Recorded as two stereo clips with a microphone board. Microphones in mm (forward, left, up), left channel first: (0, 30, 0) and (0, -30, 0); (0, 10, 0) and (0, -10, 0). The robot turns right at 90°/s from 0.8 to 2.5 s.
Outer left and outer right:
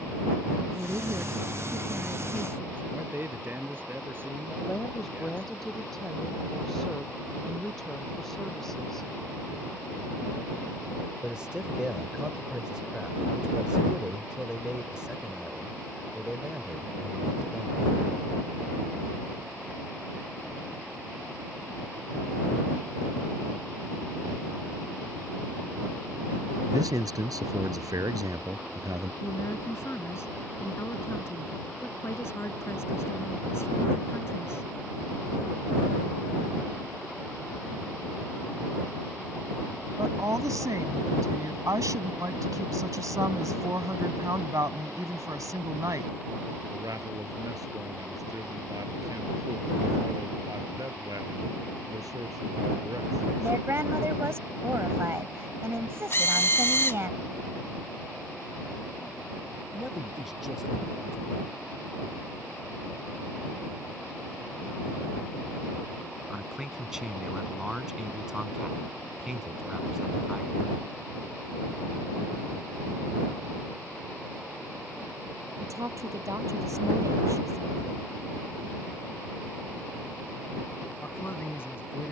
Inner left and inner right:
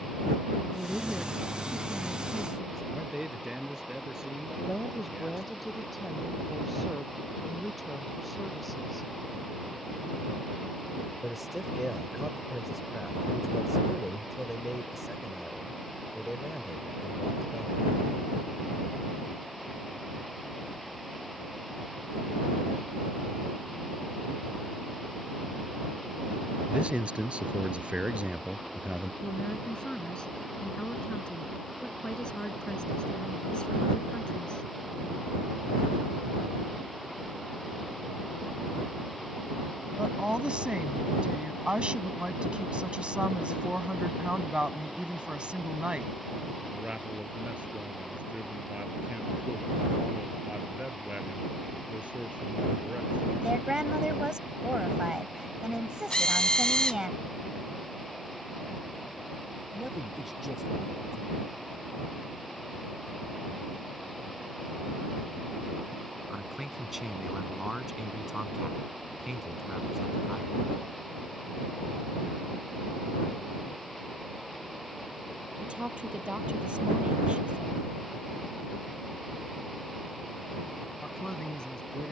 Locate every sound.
0.7 s a woman speaking: 135° right; by 2.8 s 20° left
2.9 s a man speaking: 35° right (ahead or behind)
4.6 s a woman speaking: 5° left (ahead or behind)
11.2 s a man speaking: 15° right (ahead or behind)
26.7 s a man speaking: 80° right
29.2 s a woman speaking: 45° left (ahead or behind)
40.0 s a woman speaking: 65° right (ahead or behind)
46.7 s a man speaking: 80° right
53.4 s a woman speaking: 45° right (ahead or behind)
56.1 s a drill: 45° left (ahead or behind)
59.7 s a man speaking: 5° right (ahead or behind)
66.3 s a man speaking: 10° right (ahead or behind)
75.6 s a woman speaking: 60° right (ahead or behind)
81.0 s a man speaking: 40° left (ahead or behind)